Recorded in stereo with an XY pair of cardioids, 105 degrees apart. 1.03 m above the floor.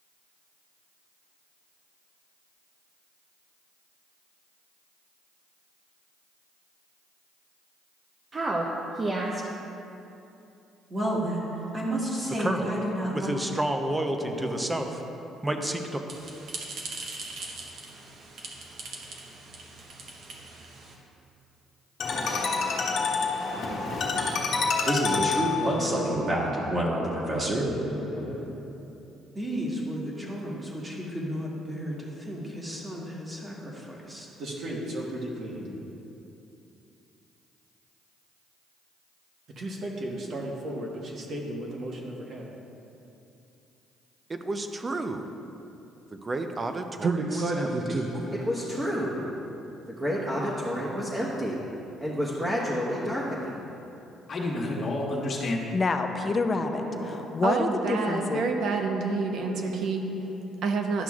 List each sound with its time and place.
8.3 s a woman speaking: 30° right, 0.7 m
10.9 s a woman speaking: 35° right, 1.6 m
12.3 s a man speaking: 10° right, 0.6 m
16.1 s a bell: 65° right, 1.0 m
22.0 s a ringtone: 65° left, 1.2 m
24.9 s a man speaking: 35° right, 1.6 m
29.4 s a woman speaking: 15° right, 1.5 m
34.4 s a man speaking: 65° right, 1.6 m
39.5 s a man speaking: 50° right, 1.2 m
44.3 s a man speaking: 25° right, 0.5 m
47.0 s a man speaking: 40° right, 0.5 m
48.3 s a man speaking: 15° right, 1.2 m
54.3 s a man speaking: 45° left, 1.4 m
55.7 s a woman speaking: 30° left, 0.5 m
57.4 s a woman speaking: 70° right, 0.8 m